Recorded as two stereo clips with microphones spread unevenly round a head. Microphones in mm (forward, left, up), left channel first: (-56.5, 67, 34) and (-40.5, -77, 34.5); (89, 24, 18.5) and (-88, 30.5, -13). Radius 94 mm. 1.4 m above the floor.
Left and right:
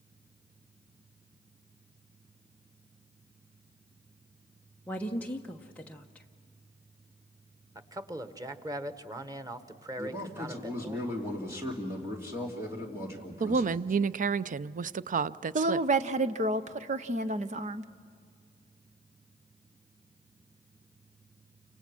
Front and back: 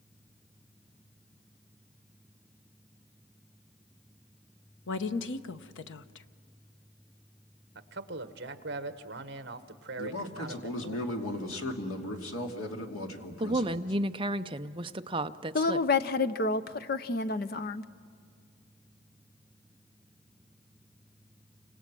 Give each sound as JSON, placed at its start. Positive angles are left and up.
{"t": 4.9, "sound": "a woman speaking", "azimuth_deg": 15, "distance_m": 1.0}
{"t": 7.8, "sound": "a man speaking", "azimuth_deg": -150, "distance_m": 1.2}
{"t": 10.0, "sound": "a man speaking", "azimuth_deg": -10, "distance_m": 3.0}
{"t": 13.4, "sound": "a woman speaking", "azimuth_deg": -115, "distance_m": 0.5}
{"t": 15.6, "sound": "a woman speaking", "azimuth_deg": -45, "distance_m": 0.8}